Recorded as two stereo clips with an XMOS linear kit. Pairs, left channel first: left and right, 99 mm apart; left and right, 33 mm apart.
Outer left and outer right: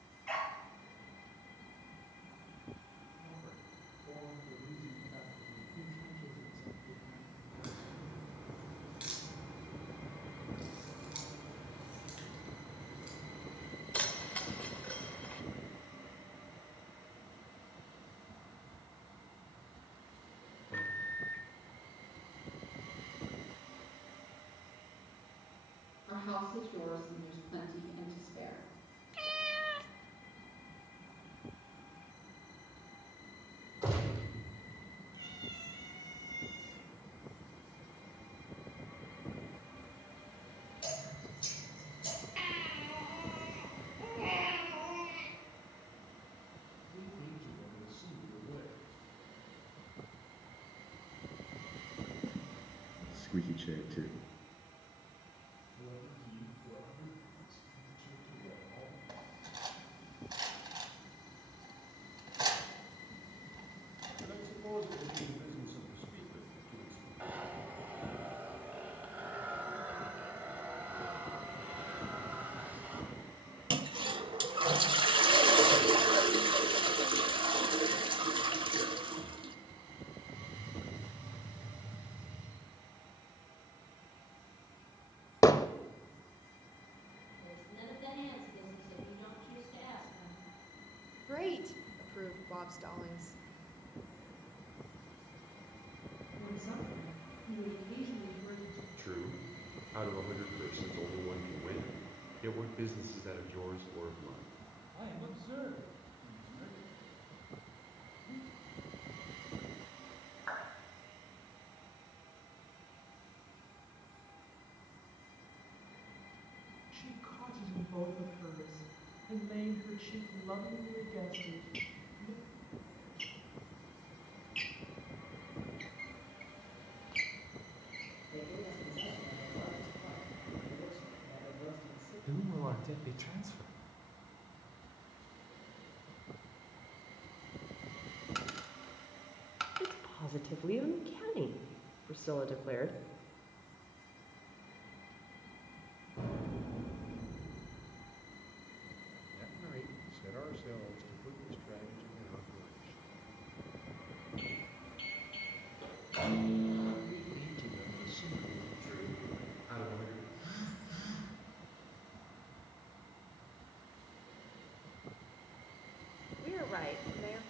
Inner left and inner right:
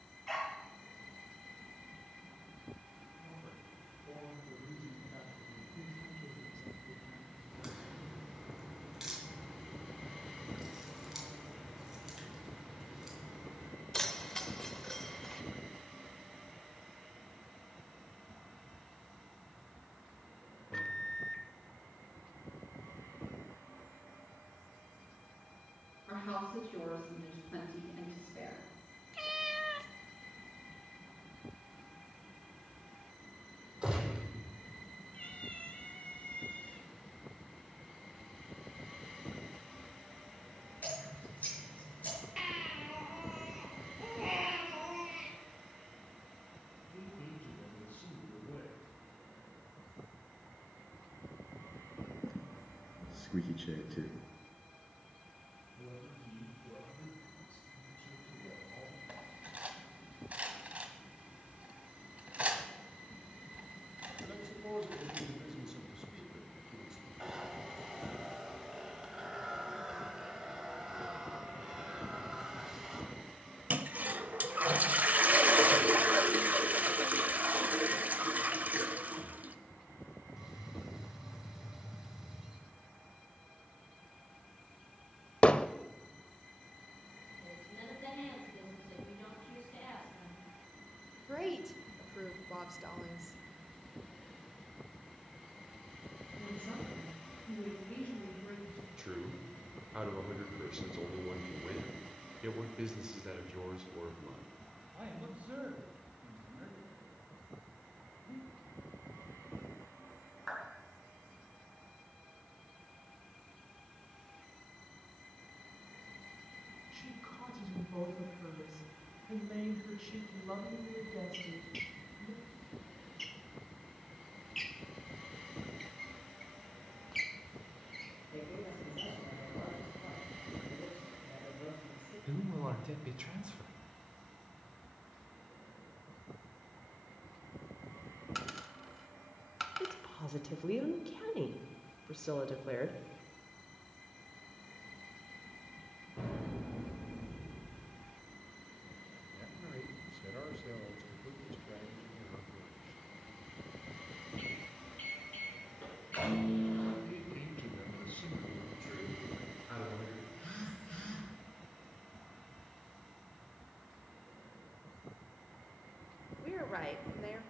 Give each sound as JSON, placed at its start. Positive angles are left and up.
{"t": 0.3, "sound": "a dog barking", "side_deg": 10, "distance_m": 2.5}
{"t": 3.2, "sound": "a man speaking", "side_deg": 30, "distance_m": 6.0}
{"t": 7.5, "sound": "a crack", "side_deg": -15, "distance_m": 3.5}
{"t": 13.9, "sound": "keys jangling", "side_deg": 15, "distance_m": 0.8}
{"t": 20.7, "sound": "a microwave", "side_deg": 20, "distance_m": 0.6}
{"t": 26.1, "sound": "a woman speaking", "side_deg": 60, "distance_m": 6.5}
{"t": 29.1, "sound": "a cat meowing", "side_deg": -10, "distance_m": 0.6}
{"t": 33.8, "sound": "a gunshot", "side_deg": -25, "distance_m": 6.5}
{"t": 35.1, "sound": "a cat meowing", "side_deg": 40, "distance_m": 1.5}
{"t": 40.8, "sound": "dripping", "side_deg": 55, "distance_m": 6.0}
{"t": 42.4, "sound": "a baby crying", "side_deg": -10, "distance_m": 3.5}
{"t": 46.9, "sound": "a man speaking", "side_deg": 55, "distance_m": 6.5}
{"t": 52.2, "sound": "a squeak", "side_deg": 0, "distance_m": 1.4}
{"t": 55.8, "sound": "a man speaking", "side_deg": 50, "distance_m": 3.5}
{"t": 59.1, "sound": "cutlery clinking", "side_deg": -50, "distance_m": 1.5}
{"t": 64.2, "sound": "a man speaking", "side_deg": -20, "distance_m": 2.0}
{"t": 67.2, "sound": "a zipper", "side_deg": -15, "distance_m": 1.2}
{"t": 73.7, "sound": "a toilet flushing", "side_deg": -60, "distance_m": 0.6}
{"t": 80.4, "sound": "a gunshot", "side_deg": -15, "distance_m": 5.0}
{"t": 85.4, "sound": "hammering", "side_deg": 35, "distance_m": 0.5}
{"t": 87.4, "sound": "a woman speaking", "side_deg": 60, "distance_m": 6.5}
{"t": 91.3, "sound": "a woman speaking", "side_deg": -5, "distance_m": 1.2}
{"t": 96.4, "sound": "a woman speaking", "side_deg": 50, "distance_m": 7.5}
{"t": 99.0, "sound": "a man speaking", "side_deg": -25, "distance_m": 1.5}
{"t": 104.9, "sound": "a man speaking", "side_deg": -45, "distance_m": 2.5}
{"t": 108.3, "sound": "breathing", "side_deg": 85, "distance_m": 3.5}
{"t": 110.5, "sound": "a clap", "side_deg": 10, "distance_m": 4.5}
{"t": 116.9, "sound": "a woman speaking", "side_deg": -10, "distance_m": 2.5}
{"t": 121.3, "sound": "a squeak", "side_deg": 5, "distance_m": 0.5}
{"t": 128.3, "sound": "a man speaking", "side_deg": 70, "distance_m": 6.5}
{"t": 132.3, "sound": "a man speaking", "side_deg": -35, "distance_m": 1.1}
{"t": 138.3, "sound": "a dropped coin", "side_deg": -5, "distance_m": 1.1}
{"t": 139.8, "sound": "a woman speaking", "side_deg": 15, "distance_m": 0.9}
{"t": 146.2, "sound": "an explosion", "side_deg": 45, "distance_m": 8.5}
{"t": 149.3, "sound": "a man speaking", "side_deg": -5, "distance_m": 1.5}
{"t": 154.4, "sound": "a microwave", "side_deg": 60, "distance_m": 3.5}
{"t": 157.0, "sound": "a man speaking", "side_deg": 50, "distance_m": 1.6}
{"t": 158.8, "sound": "a man speaking", "side_deg": 15, "distance_m": 5.0}
{"t": 160.2, "sound": "a phone buzzing", "side_deg": 40, "distance_m": 8.5}
{"t": 166.4, "sound": "a woman speaking", "side_deg": 20, "distance_m": 1.1}